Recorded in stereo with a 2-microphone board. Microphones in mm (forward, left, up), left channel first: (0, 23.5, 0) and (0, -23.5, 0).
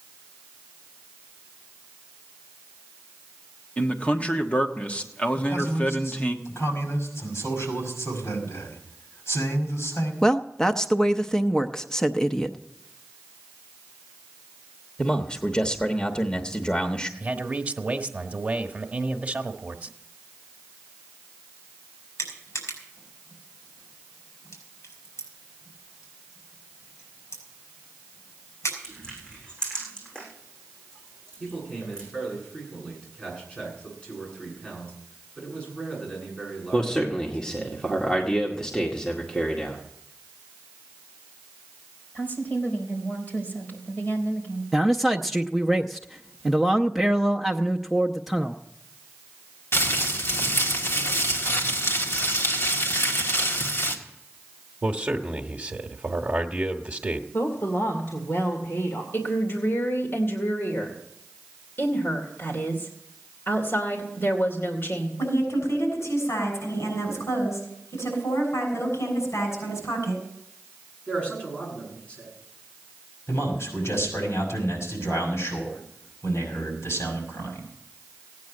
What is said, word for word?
In the country of darkness, Alexander fed and tamed communists and socialists of that day, saying the same. Well, that's the way the thing works, said the idiot. The monks were just spreading out their nets to dry on the shore. They had to reach the wastelands away from any of the shuttle ports. People came in fairly frequently to cash checks of two or three pounds, but it was rare that any very large... Most certainly, he said, if our idea of the state is ever carried out. Constantine Levine warmed to his subject and began mimicking. Down a side street we raced, and along a parallel avenue toward the tunnel. Most certainly, he said, if our idea of the state... Both belonged to well-paid... It grew dreary and drearier. In her, that is. Outside, there was no change. When he had completed the two sides and the end that was closed, he took four or five little canvas bags from his pocket. There are such a lot of them, he said. The monks were just spreading out their nets to dry on the shore when they heard the sound of crying.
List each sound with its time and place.
3.8 s a man speaking: 30° left (ahead or behind), 1.4 m
5.3 s a man speaking: 70° left (ahead or behind), 5.5 m
10.2 s a woman speaking: 15° left (ahead or behind), 0.7 m
15.0 s a man speaking: 25° left (ahead or behind), 1.0 m
17.2 s a man speaking: 25° right (ahead or behind), 1.2 m
22.2 s crushing: 80° left, 5 m
28.8 s crushing: 15° left (ahead or behind), 8 m
31.4 s a man speaking: 20° left (ahead or behind), 9.5 m
36.7 s a man speaking: 15° left (ahead or behind), 1.9 m
42.1 s a woman speaking: 40° left (ahead or behind), 4 m
44.7 s a man speaking: centre (ahead or behind), 0.6 m
49.7 s crumpling: 60° left (ahead or behind), 1.7 m
54.8 s a man speaking: 35° right (ahead or behind), 1.0 m
57.3 s a woman speaking: 55° left (ahead or behind), 2 m
59.1 s a woman speaking: 60° left (ahead or behind), 2.5 m
65.2 s a woman speaking: 80° left, 6.5 m
71.1 s a man speaking: 25° left (ahead or behind), 8.5 m
73.3 s a man speaking: 70° left (ahead or behind), 5.5 m